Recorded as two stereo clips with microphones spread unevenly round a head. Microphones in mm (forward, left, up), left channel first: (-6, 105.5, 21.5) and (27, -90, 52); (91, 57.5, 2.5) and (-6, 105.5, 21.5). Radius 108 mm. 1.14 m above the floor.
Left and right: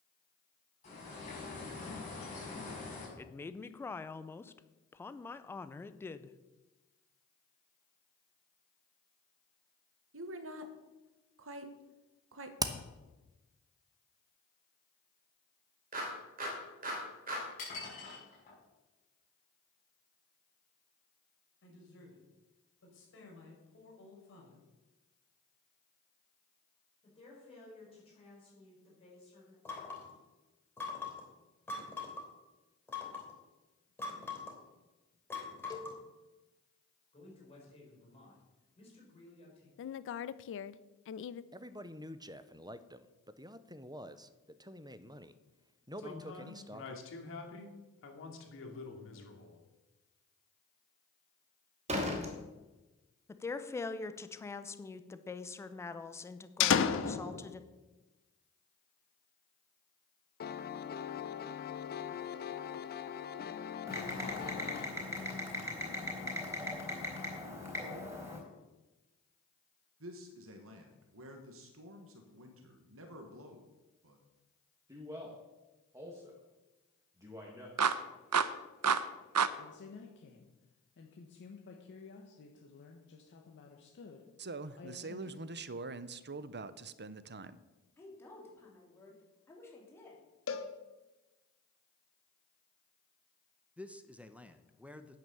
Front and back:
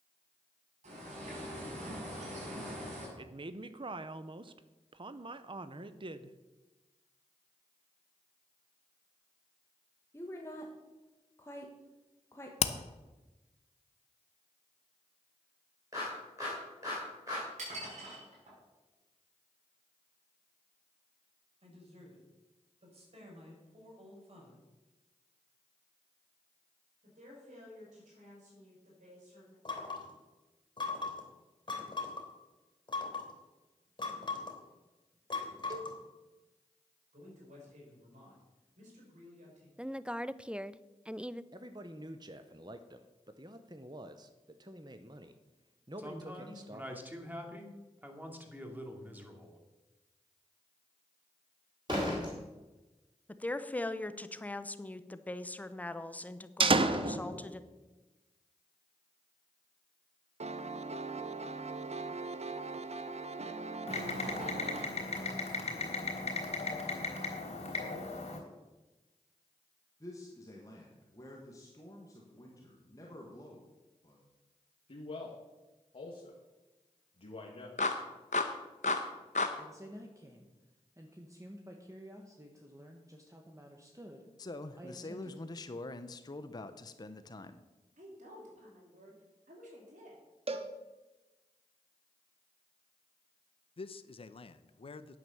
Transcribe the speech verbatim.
It made me cry almost. 'Pon my honor, it did. You were not quite, quite... I deserve it, but spare my poor old father. But their failure to transmute the baser... Going to West Haven, Vermont, Mister Greeley obtained... Then the guard appeared, and even... Everybody knew Jeff and liked him, but the odd thing was that till he made money, nobody Sometimes, took any stock. When I was too happy, I wants to be a little miserable. But their failure to transmute the baser metals into gold resulted in... This is a land where the storms of winter never blow, but... Do well. Also, do I know? Wednesday night came, and consumed by curiosity to learn just how the matter stood... So, I the sailors went ashore and strolled about to spend the time. I don't, upon my word. I wish I did. This is a land where the...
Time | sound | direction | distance
0.8 | a bird | 160° left | 6.5 m
3.2 | a woman speaking | 155° left | 0.6 m
10.1 | a woman speaking | 95° right | 1.4 m
12.6 | hammering | 5° right | 0.9 m
15.9 | a clap | 130° right | 3 m
17.6 | dishes clattering | 155° left | 6.5 m
21.6 | a man speaking | 130° left | 5.5 m
27.0 | a woman speaking | 165° left | 4.5 m
29.6 | knocking | 20° left | 3 m
35.7 | a cowbell | 175° left | 0.7 m
37.1 | a man speaking | 165° left | 4.5 m
39.8 | a woman speaking | 70° left | 0.5 m
41.5 | a man speaking | 155° right | 0.6 m
46.0 | a man speaking | 80° left | 2.5 m
51.9 | a door slam | 140° right | 1.4 m
53.3 | a woman speaking | 35° left | 0.8 m
56.6 | a door slam | 135° left | 0.8 m
60.4 | a piano | 130° left | 0.7 m
63.9 | typing on a keyboard | 5° right | 4 m
70.0 | a man speaking | 90° right | 1.5 m
74.9 | a man speaking | 5° right | 1.8 m
77.8 | a clap | 75° right | 0.6 m
79.6 | a woman speaking | 90° left | 1.4 m
84.4 | a man speaking | 55° right | 0.6 m
88.0 | a woman speaking | 175° left | 3 m
90.5 | a cowbell | 130° left | 1.2 m
93.8 | a man speaking | 5° left | 0.7 m